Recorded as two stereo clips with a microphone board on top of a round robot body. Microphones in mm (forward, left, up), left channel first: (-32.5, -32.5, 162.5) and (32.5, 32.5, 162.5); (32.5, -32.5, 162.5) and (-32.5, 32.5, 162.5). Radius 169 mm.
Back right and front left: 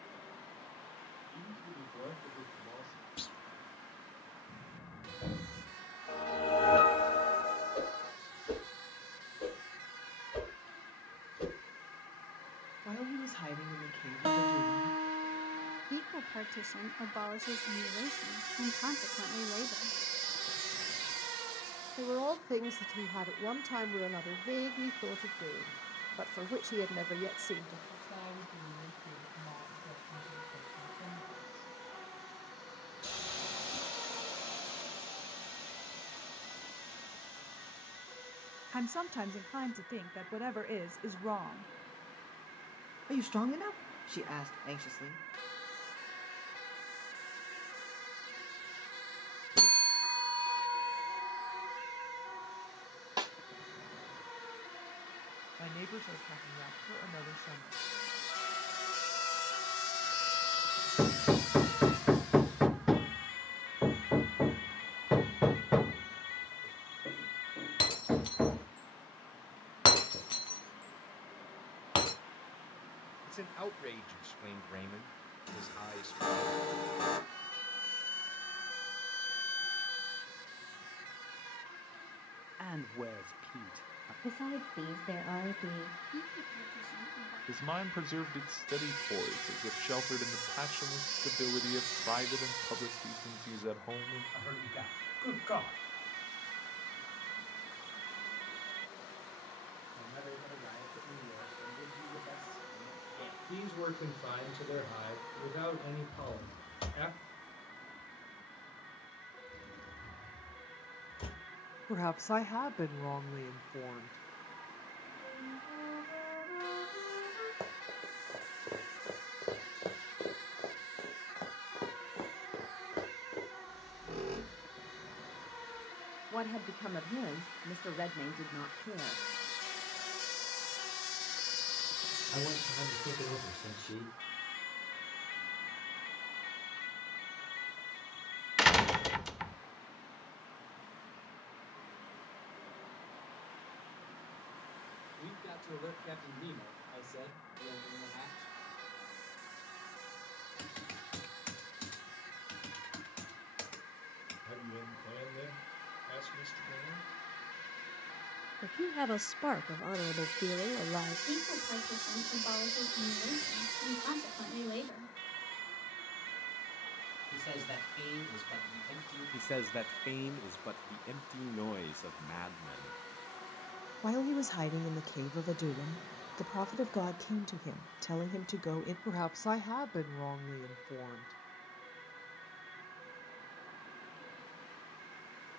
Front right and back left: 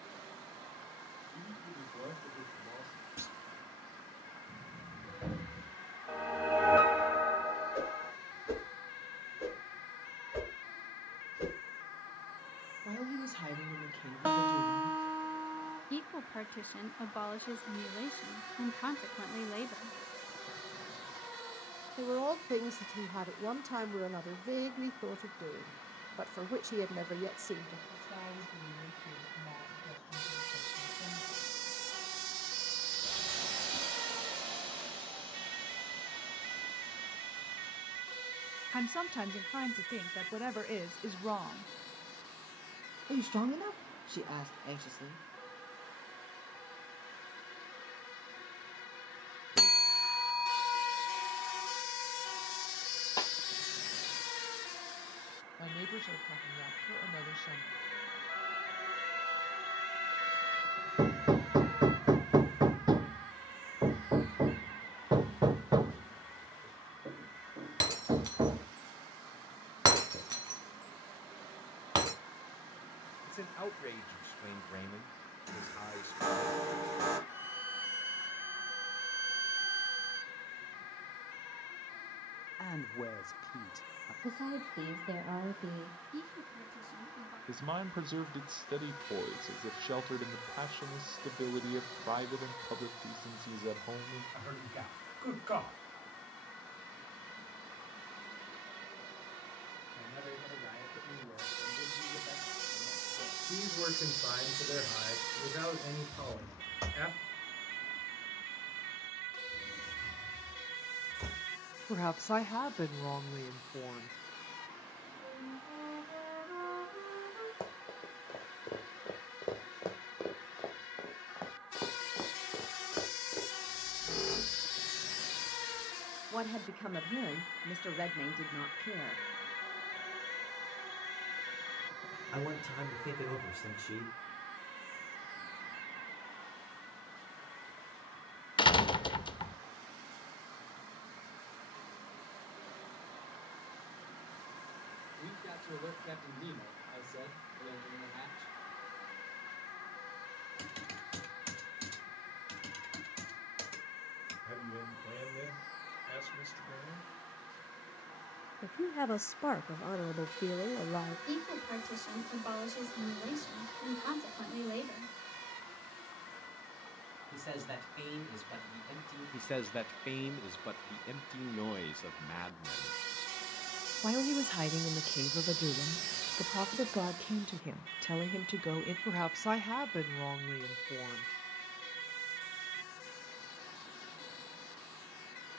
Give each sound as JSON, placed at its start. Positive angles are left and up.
{"t": 1.3, "sound": "a man speaking", "azimuth_deg": 170, "distance_m": 4.5}
{"t": 3.2, "sound": "a clunk", "azimuth_deg": -160, "distance_m": 0.5}
{"t": 4.5, "sound": "a sliding door", "azimuth_deg": -155, "distance_m": 2.5}
{"t": 6.1, "sound": "a whoosh", "azimuth_deg": -145, "distance_m": 0.8}
{"t": 7.8, "sound": "a whoosh", "azimuth_deg": -165, "distance_m": 4.5}
{"t": 12.8, "sound": "a woman speaking", "azimuth_deg": 150, "distance_m": 2.0}
{"t": 14.2, "sound": "a guitar", "azimuth_deg": 65, "distance_m": 0.6}
{"t": 15.9, "sound": "a woman speaking", "azimuth_deg": 15, "distance_m": 0.6}
{"t": 22.0, "sound": "a woman speaking", "azimuth_deg": 90, "distance_m": 0.8}
{"t": 27.9, "sound": "a woman speaking", "azimuth_deg": -165, "distance_m": 6.5}
{"t": 33.0, "sound": "a hiss", "azimuth_deg": 175, "distance_m": 4.0}
{"t": 38.7, "sound": "a woman speaking", "azimuth_deg": 75, "distance_m": 0.6}
{"t": 43.1, "sound": "a man speaking", "azimuth_deg": 120, "distance_m": 1.0}
{"t": 49.6, "sound": "a bell", "azimuth_deg": 50, "distance_m": 1.5}
{"t": 53.2, "sound": "a snare drum", "azimuth_deg": 5, "distance_m": 1.0}
{"t": 55.6, "sound": "a woman speaking", "azimuth_deg": -80, "distance_m": 0.8}
{"t": 58.3, "sound": "a trumpet", "azimuth_deg": 165, "distance_m": 4.0}
{"t": 61.0, "sound": "hammering", "azimuth_deg": 135, "distance_m": 0.7}
{"t": 67.8, "sound": "breaking glass", "azimuth_deg": -175, "distance_m": 1.2}
{"t": 73.3, "sound": "a man speaking", "azimuth_deg": -70, "distance_m": 1.3}
{"t": 75.5, "sound": "a chime", "azimuth_deg": -170, "distance_m": 3.5}
{"t": 77.3, "sound": "a violin", "azimuth_deg": 175, "distance_m": 1.0}
{"t": 82.6, "sound": "a man speaking", "azimuth_deg": -25, "distance_m": 0.6}
{"t": 84.2, "sound": "a woman speaking", "azimuth_deg": 145, "distance_m": 1.2}
{"t": 86.1, "sound": "a woman speaking", "azimuth_deg": -170, "distance_m": 7.0}
{"t": 87.5, "sound": "a man speaking", "azimuth_deg": 120, "distance_m": 0.9}
{"t": 94.3, "sound": "a man speaking", "azimuth_deg": 165, "distance_m": 4.5}
{"t": 100.0, "sound": "a man speaking", "azimuth_deg": -170, "distance_m": 4.5}
{"t": 103.5, "sound": "a man speaking", "azimuth_deg": -155, "distance_m": 2.5}
{"t": 106.1, "sound": "a drawer", "azimuth_deg": -165, "distance_m": 0.8}
{"t": 111.9, "sound": "a woman speaking", "azimuth_deg": -90, "distance_m": 0.6}
{"t": 115.2, "sound": "a flute", "azimuth_deg": -175, "distance_m": 2.5}
{"t": 117.6, "sound": "running footsteps", "azimuth_deg": -5, "distance_m": 1.4}
{"t": 123.7, "sound": "a squeak", "azimuth_deg": 45, "distance_m": 1.6}
{"t": 126.3, "sound": "a woman speaking", "azimuth_deg": -165, "distance_m": 1.1}
{"t": 132.3, "sound": "a man speaking", "azimuth_deg": -165, "distance_m": 4.0}
{"t": 138.6, "sound": "a door slam", "azimuth_deg": -40, "distance_m": 0.8}
{"t": 145.2, "sound": "a man speaking", "azimuth_deg": 175, "distance_m": 3.5}
{"t": 150.6, "sound": "typing on a keyboard", "azimuth_deg": 150, "distance_m": 2.5}
{"t": 154.4, "sound": "a man speaking", "azimuth_deg": -160, "distance_m": 3.5}
{"t": 158.6, "sound": "a woman speaking", "azimuth_deg": -35, "distance_m": 0.5}
{"t": 161.3, "sound": "a woman speaking", "azimuth_deg": -170, "distance_m": 3.5}
{"t": 167.3, "sound": "a man speaking", "azimuth_deg": -170, "distance_m": 4.5}
{"t": 169.3, "sound": "a man speaking", "azimuth_deg": -105, "distance_m": 0.6}
{"t": 174.0, "sound": "a woman speaking", "azimuth_deg": -160, "distance_m": 0.7}
{"t": 179.1, "sound": "a woman speaking", "azimuth_deg": -135, "distance_m": 0.6}